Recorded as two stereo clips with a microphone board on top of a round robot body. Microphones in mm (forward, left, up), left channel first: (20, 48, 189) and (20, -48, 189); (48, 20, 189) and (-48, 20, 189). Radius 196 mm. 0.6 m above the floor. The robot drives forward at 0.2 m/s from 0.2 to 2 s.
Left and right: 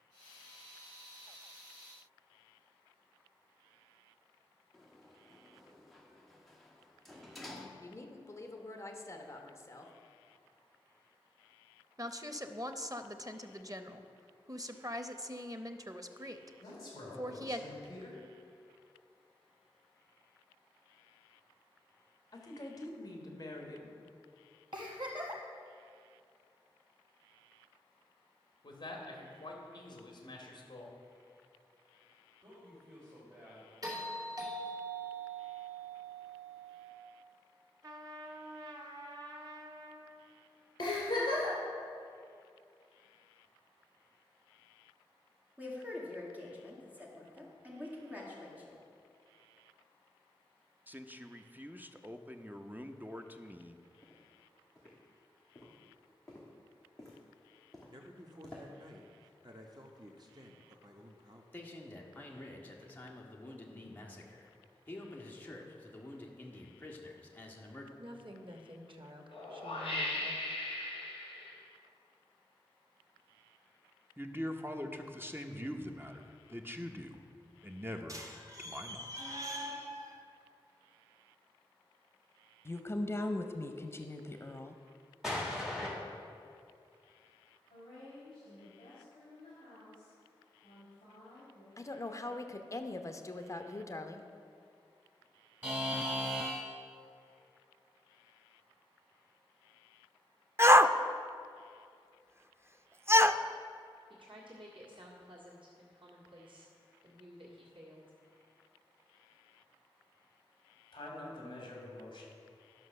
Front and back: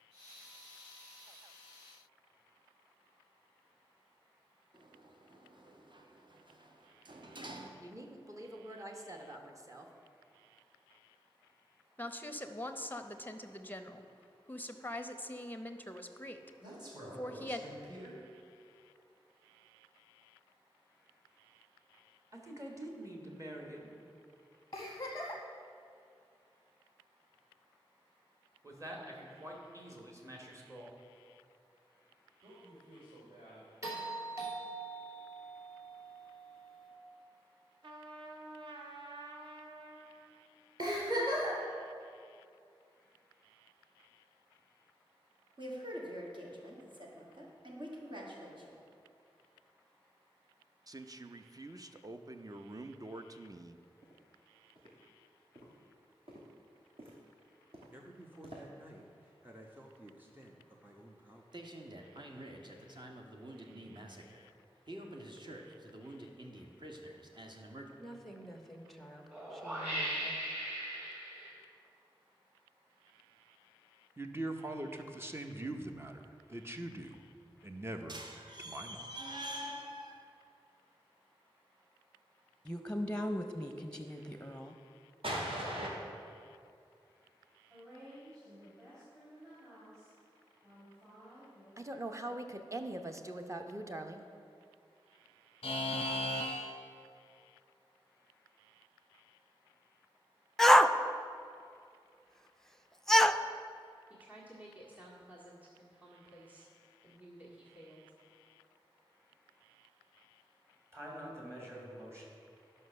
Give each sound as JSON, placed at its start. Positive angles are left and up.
{"t": 4.7, "sound": "a sliding door", "azimuth_deg": 180, "distance_m": 1.1}
{"t": 7.8, "sound": "a woman speaking", "azimuth_deg": 140, "distance_m": 1.4}
{"t": 12.0, "sound": "a woman speaking", "azimuth_deg": -60, "distance_m": 0.9}
{"t": 16.6, "sound": "a man speaking", "azimuth_deg": 145, "distance_m": 4.0}
{"t": 22.3, "sound": "a woman speaking", "azimuth_deg": 135, "distance_m": 2.0}
{"t": 24.7, "sound": "a giggle", "azimuth_deg": -55, "distance_m": 0.8}
{"t": 28.6, "sound": "a man speaking", "azimuth_deg": 130, "distance_m": 2.0}
{"t": 32.4, "sound": "a man speaking", "azimuth_deg": -140, "distance_m": 2.5}
{"t": 33.8, "sound": "a doorbell", "azimuth_deg": -130, "distance_m": 3.0}
{"t": 37.8, "sound": "a trumpet", "azimuth_deg": -140, "distance_m": 0.6}
{"t": 40.8, "sound": "a giggle", "azimuth_deg": 135, "distance_m": 2.5}
{"t": 45.6, "sound": "a woman speaking", "azimuth_deg": -160, "distance_m": 2.5}
{"t": 50.9, "sound": "a man speaking", "azimuth_deg": -155, "distance_m": 0.7}
{"t": 54.0, "sound": "footsteps", "azimuth_deg": 180, "distance_m": 4.0}
{"t": 57.9, "sound": "a man speaking", "azimuth_deg": -115, "distance_m": 1.0}
{"t": 61.5, "sound": "a man speaking", "azimuth_deg": 160, "distance_m": 1.6}
{"t": 68.0, "sound": "a woman speaking", "azimuth_deg": -90, "distance_m": 1.2}
{"t": 69.3, "sound": "a whoosh", "azimuth_deg": 110, "distance_m": 3.0}
{"t": 74.2, "sound": "a man speaking", "azimuth_deg": -140, "distance_m": 1.0}
{"t": 78.1, "sound": "a squeak", "azimuth_deg": -145, "distance_m": 0.9}
{"t": 82.7, "sound": "a woman speaking", "azimuth_deg": 65, "distance_m": 0.8}
{"t": 85.2, "sound": "an explosion", "azimuth_deg": -175, "distance_m": 1.9}
{"t": 87.7, "sound": "a woman speaking", "azimuth_deg": 125, "distance_m": 4.0}
{"t": 91.8, "sound": "a woman speaking", "azimuth_deg": 135, "distance_m": 1.0}
{"t": 95.6, "sound": "a buzzer", "azimuth_deg": -20, "distance_m": 0.6}
{"t": 100.6, "sound": "a shout", "azimuth_deg": -80, "distance_m": 0.6}
{"t": 104.1, "sound": "a woman speaking", "azimuth_deg": -105, "distance_m": 1.9}
{"t": 110.9, "sound": "a man speaking", "azimuth_deg": 120, "distance_m": 3.0}